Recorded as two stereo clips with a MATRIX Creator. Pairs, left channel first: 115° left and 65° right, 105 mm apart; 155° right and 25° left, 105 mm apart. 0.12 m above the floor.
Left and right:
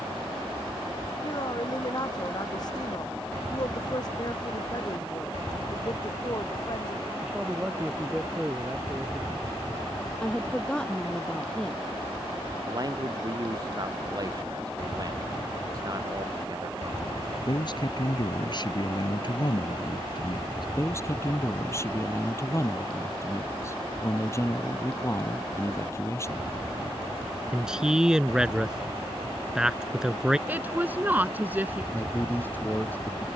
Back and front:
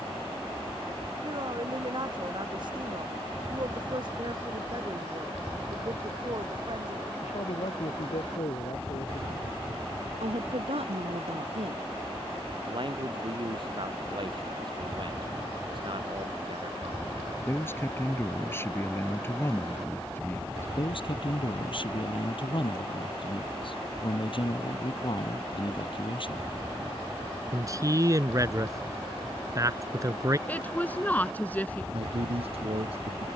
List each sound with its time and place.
1.2 s a woman speaking: 65° left
7.2 s a man speaking: 150° right
10.2 s a woman speaking: 30° left
12.7 s a man speaking: 15° right
17.4 s a man speaking: 140° left
20.8 s a man speaking: 175° left
27.5 s a man speaking: 10° left
30.5 s a woman speaking: 110° right
31.9 s a man speaking: 40° left